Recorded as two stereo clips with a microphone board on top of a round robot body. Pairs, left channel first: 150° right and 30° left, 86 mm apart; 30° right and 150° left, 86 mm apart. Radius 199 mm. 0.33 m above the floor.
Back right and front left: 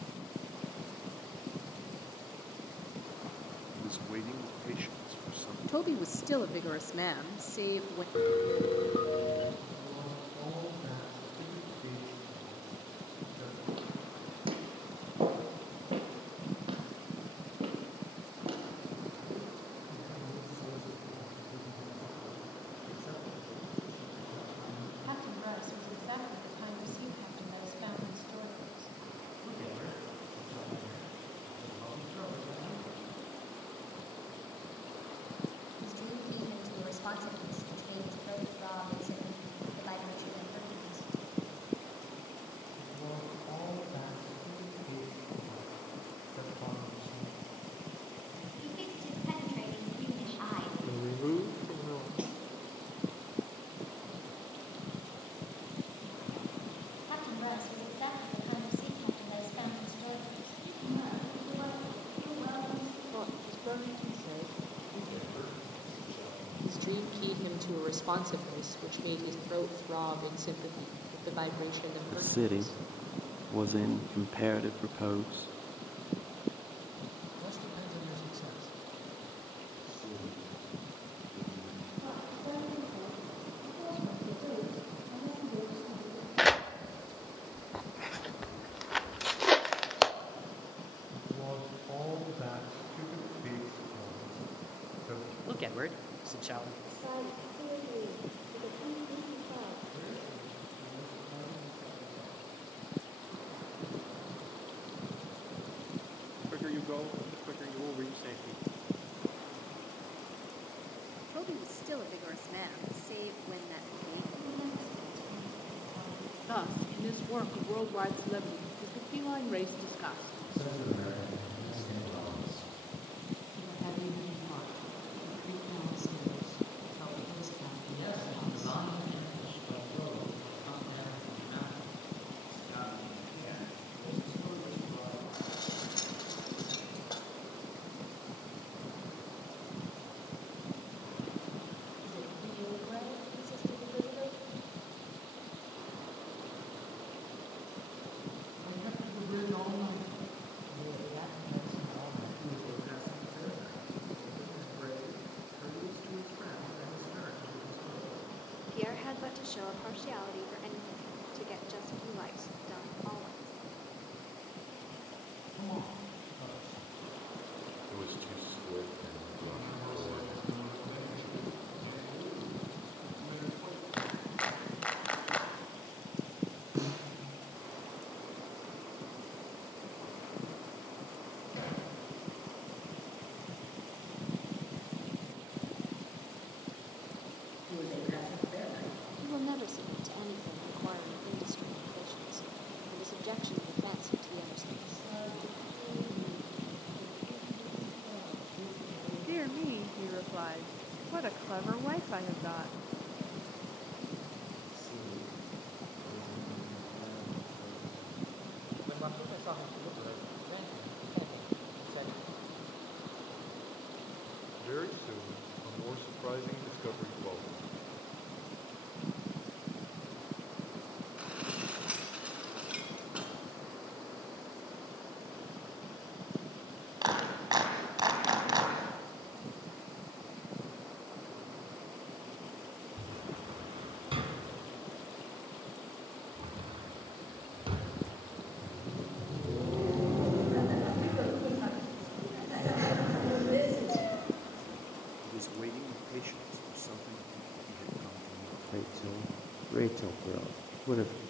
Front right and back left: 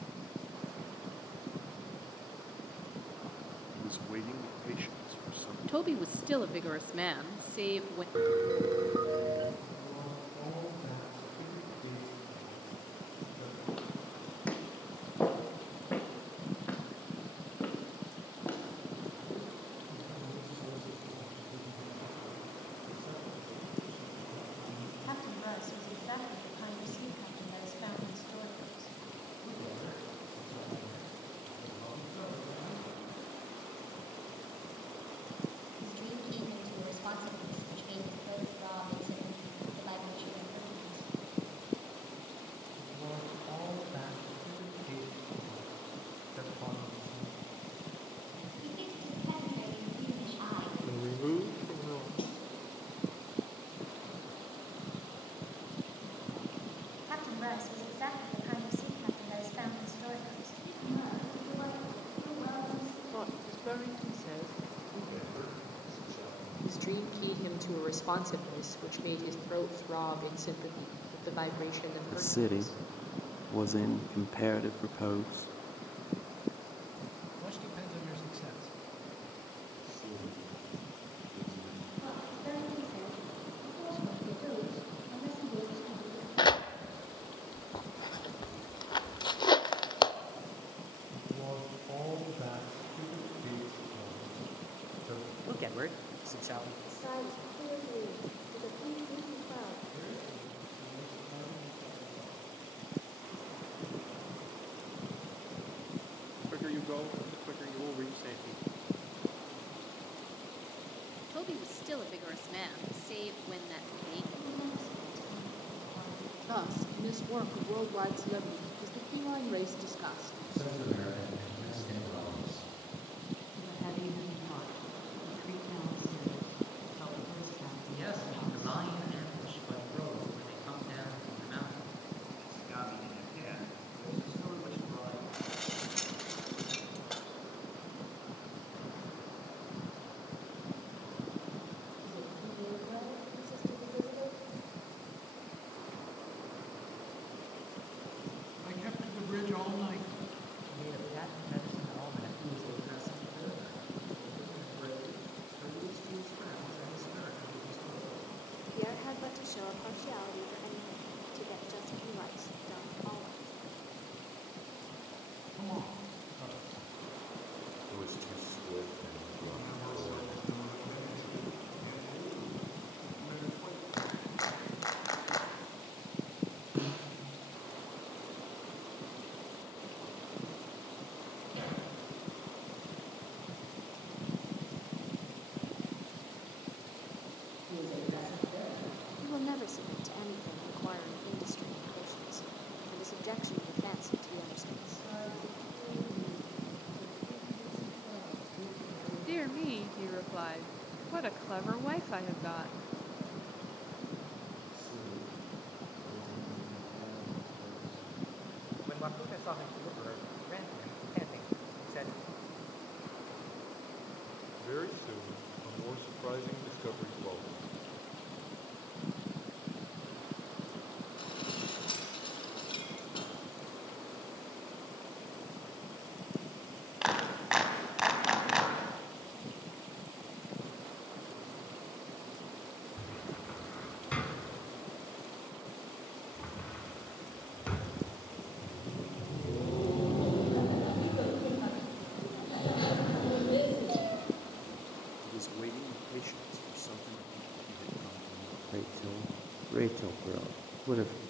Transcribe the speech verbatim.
He was waiting with patience for some Toby was still a vigorous man, save when... Captain Russ was exactly the kind of sea captain that is found in storybooks. His dream came into a responsiveness which made his throat throb and suddenly the vibration of Hercules. Was all that he fixed his penetrating greenish eyes and removed from her arm. Captain Russ was exactly the kind of sea captain that is found in storybooks. No, you're welcome. You're welcome. But very prepared with effort. His dream keyed him to a responsiveness which made his throat throb in sympathy with the vibration of Hercules. The city was in comparative repose. Much depends on your success. But very prepared. Welcome to the village. My messenger is coming. Was all that stupid big Look, Edward, said Charlie. Besides, seriously, with a few fleeting clouds. Where is he? The quicker you go, the quicker you will reach safety. Toby was still a vigorous man, save when that date never spoke to him. Thus, in this work of worldwide celebrity, is the feline race discussed. Central American and Mexican developers. What have you been taught? The creek now serious. Felt the voice captain. Yes, it's designed and managed by Rose, Comcast International. Scotland, yeah. It's a story abroad. Is it P A way, insisted the visitor? I kept to the bridge all night. Made a patent medicine almanac who was still passing the Fahrenheit. Open and brave, courteous to his friends, and stern to his foes. Pierre had but to show a partiality for anything to get just what he liked done always. Come on, us. It was too swift and abrupt for words. He will never submit to anything requiring industry and patience, and a subjection offensive to the understanding. Dear me, he replied, what a clever wife I have got. When Mafuta saw him deliver it, he ran to him, panting, and said, very soon, a more surprising discovery followed. Waiting with patience for something he had come to know. Rachel, Rachel, girl, what have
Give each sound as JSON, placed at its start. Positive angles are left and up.
{"t": 3.7, "sound": "a man speaking", "azimuth_deg": 95, "distance_m": 1.3}
{"t": 5.7, "sound": "a woman speaking", "azimuth_deg": -145, "distance_m": 1.0}
{"t": 8.2, "sound": "a piano", "azimuth_deg": -165, "distance_m": 0.5}
{"t": 9.6, "sound": "a man speaking", "azimuth_deg": -10, "distance_m": 7.0}
{"t": 13.7, "sound": "footsteps", "azimuth_deg": 55, "distance_m": 0.9}
{"t": 19.9, "sound": "a man speaking", "azimuth_deg": 150, "distance_m": 8.0}
{"t": 25.1, "sound": "a woman speaking", "azimuth_deg": 5, "distance_m": 3.5}
{"t": 29.4, "sound": "a man speaking", "azimuth_deg": -50, "distance_m": 5.0}
{"t": 35.8, "sound": "a woman speaking", "azimuth_deg": 160, "distance_m": 4.0}
{"t": 42.8, "sound": "a man speaking", "azimuth_deg": -145, "distance_m": 3.0}
{"t": 48.6, "sound": "a woman speaking", "azimuth_deg": 130, "distance_m": 4.5}
{"t": 50.8, "sound": "a man speaking", "azimuth_deg": -95, "distance_m": 1.7}
{"t": 52.2, "sound": "a snare drum", "azimuth_deg": -45, "distance_m": 1.9}
{"t": 57.1, "sound": "a woman speaking", "azimuth_deg": -150, "distance_m": 4.0}
{"t": 60.6, "sound": "a woman speaking", "azimuth_deg": 0, "distance_m": 5.5}
{"t": 63.1, "sound": "a woman speaking", "azimuth_deg": 55, "distance_m": 2.0}
{"t": 64.9, "sound": "a man speaking", "azimuth_deg": -160, "distance_m": 9.5}
{"t": 66.6, "sound": "a woman speaking", "azimuth_deg": 10, "distance_m": 2.5}
{"t": 72.1, "sound": "a man speaking", "azimuth_deg": -15, "distance_m": 0.9}
{"t": 77.4, "sound": "a man speaking", "azimuth_deg": 70, "distance_m": 2.5}
{"t": 79.8, "sound": "a man speaking", "azimuth_deg": 110, "distance_m": 9.5}
{"t": 82.0, "sound": "a woman speaking", "azimuth_deg": 60, "distance_m": 9.5}
{"t": 86.4, "sound": "tearing paper", "azimuth_deg": -60, "distance_m": 0.7}
{"t": 91.1, "sound": "a man speaking", "azimuth_deg": 110, "distance_m": 3.5}
{"t": 95.5, "sound": "a man speaking", "azimuth_deg": 105, "distance_m": 1.6}
{"t": 96.8, "sound": "a woman speaking", "azimuth_deg": 25, "distance_m": 2.0}
{"t": 99.9, "sound": "a man speaking", "azimuth_deg": 90, "distance_m": 9.5}
{"t": 106.4, "sound": "a man speaking", "azimuth_deg": 90, "distance_m": 1.5}
{"t": 111.3, "sound": "a woman speaking", "azimuth_deg": 65, "distance_m": 1.5}
{"t": 114.3, "sound": "a woman speaking", "azimuth_deg": 5, "distance_m": 5.0}
{"t": 116.5, "sound": "a woman speaking", "azimuth_deg": 140, "distance_m": 2.0}
{"t": 120.5, "sound": "a man speaking", "azimuth_deg": -115, "distance_m": 8.5}
{"t": 123.6, "sound": "a woman speaking", "azimuth_deg": -95, "distance_m": 5.0}
{"t": 127.9, "sound": "a man speaking", "azimuth_deg": -130, "distance_m": 7.5}
{"t": 132.4, "sound": "a man speaking", "azimuth_deg": -135, "distance_m": 6.5}
{"t": 135.3, "sound": "dishes clattering", "azimuth_deg": -115, "distance_m": 2.5}
{"t": 142.0, "sound": "a woman speaking", "azimuth_deg": 120, "distance_m": 3.5}
{"t": 148.6, "sound": "a man speaking", "azimuth_deg": 65, "distance_m": 4.0}
{"t": 150.7, "sound": "a man speaking", "azimuth_deg": 45, "distance_m": 3.0}
{"t": 152.4, "sound": "a man speaking", "azimuth_deg": 100, "distance_m": 4.5}
{"t": 158.7, "sound": "a woman speaking", "azimuth_deg": -70, "distance_m": 2.5}
{"t": 165.5, "sound": "a man speaking", "azimuth_deg": -140, "distance_m": 4.0}
{"t": 167.9, "sound": "a man speaking", "azimuth_deg": 95, "distance_m": 2.5}
{"t": 169.4, "sound": "a man speaking", "azimuth_deg": 15, "distance_m": 5.0}
{"t": 173.9, "sound": "a clap", "azimuth_deg": -75, "distance_m": 2.5}
{"t": 176.8, "sound": "a snare drum", "azimuth_deg": 85, "distance_m": 5.0}
{"t": 181.6, "sound": "hammering", "azimuth_deg": 160, "distance_m": 7.5}
{"t": 187.7, "sound": "a man speaking", "azimuth_deg": 135, "distance_m": 8.0}
{"t": 189.2, "sound": "a woman speaking", "azimuth_deg": 10, "distance_m": 1.5}
{"t": 194.8, "sound": "a woman speaking", "azimuth_deg": 65, "distance_m": 8.5}
{"t": 199.3, "sound": "a woman speaking", "azimuth_deg": 50, "distance_m": 0.9}
{"t": 204.6, "sound": "a man speaking", "azimuth_deg": 170, "distance_m": 7.0}
{"t": 208.9, "sound": "a man speaking", "azimuth_deg": 35, "distance_m": 2.0}
{"t": 214.6, "sound": "a man speaking", "azimuth_deg": -85, "distance_m": 2.0}
{"t": 221.2, "sound": "dishes clattering", "azimuth_deg": -45, "distance_m": 3.5}
{"t": 227.0, "sound": "a clap", "azimuth_deg": 70, "distance_m": 4.0}
{"t": 233.0, "sound": "a cupboard door", "azimuth_deg": 45, "distance_m": 1.6}
{"t": 238.5, "sound": "laughter", "azimuth_deg": -25, "distance_m": 3.0}
{"t": 243.9, "sound": "a cat meowing", "azimuth_deg": 160, "distance_m": 1.5}
{"t": 245.2, "sound": "a man speaking", "azimuth_deg": -10, "distance_m": 1.8}
{"t": 248.7, "sound": "a woman speaking", "azimuth_deg": -170, "distance_m": 1.2}